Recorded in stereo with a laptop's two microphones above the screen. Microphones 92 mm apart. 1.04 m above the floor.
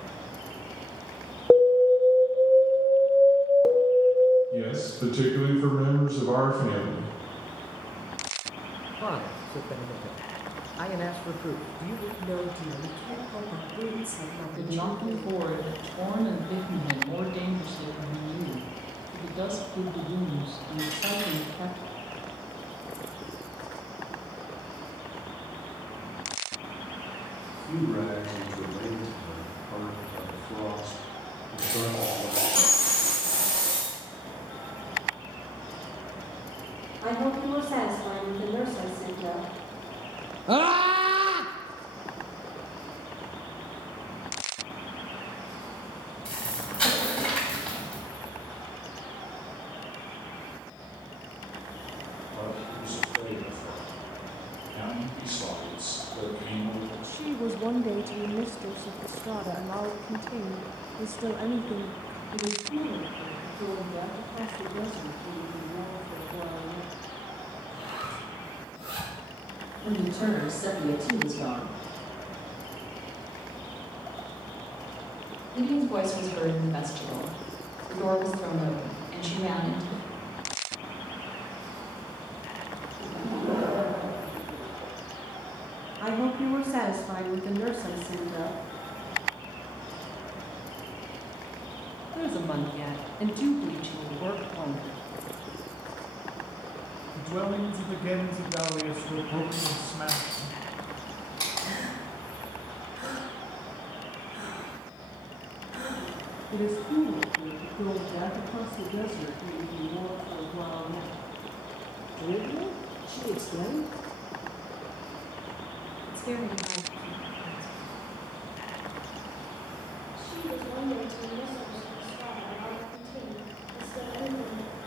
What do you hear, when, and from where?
1.5 s an alarm: centre (ahead or behind), 0.5 m
4.5 s a man speaking: 40° right (ahead or behind), 1.3 m
9.0 s a man speaking: 15° left (ahead or behind), 0.5 m
12.2 s a woman speaking: 20° right (ahead or behind), 0.8 m
14.6 s a woman speaking: 70° right (ahead or behind), 1.4 m
20.8 s a dropped coin: 35° right (ahead or behind), 3.5 m
27.5 s a man speaking: 5° right (ahead or behind), 2.0 m
31.6 s a dropped coin: 70° right (ahead or behind), 3 m
37.0 s a woman speaking: 50° right (ahead or behind), 3.5 m
40.5 s a scream: 70° right (ahead or behind), 0.5 m
46.2 s an explosion: 5° left (ahead or behind), 3 m
52.3 s a man speaking: 65° right (ahead or behind), 3.5 m
56.9 s a woman speaking: 30° right (ahead or behind), 0.7 m
62.3 s a woman speaking: 60° right (ahead or behind), 0.9 m
67.7 s a zipper: 80° right, 3.5 m
69.8 s a woman speaking: 80° right, 3 m
75.5 s a woman speaking: centre (ahead or behind), 3.5 m
79.9 s a snare drum: 55° right (ahead or behind), 1.1 m
83.0 s laughter: 40° right (ahead or behind), 0.8 m
86.0 s a woman speaking: 20° right (ahead or behind), 1.7 m
92.2 s a woman speaking: 15° left (ahead or behind), 1.3 m
97.2 s a man speaking: 20° right (ahead or behind), 0.9 m
99.5 s a camera shutter: 45° left (ahead or behind), 1.9 m
101.6 s a gasp: 40° right (ahead or behind), 2 m
106.5 s a woman speaking: 55° left (ahead or behind), 1.7 m
112.2 s a man speaking: 45° left (ahead or behind), 0.7 m
116.1 s a woman speaking: 15° left (ahead or behind), 1.6 m
120.1 s a woman speaking: 60° right (ahead or behind), 3.5 m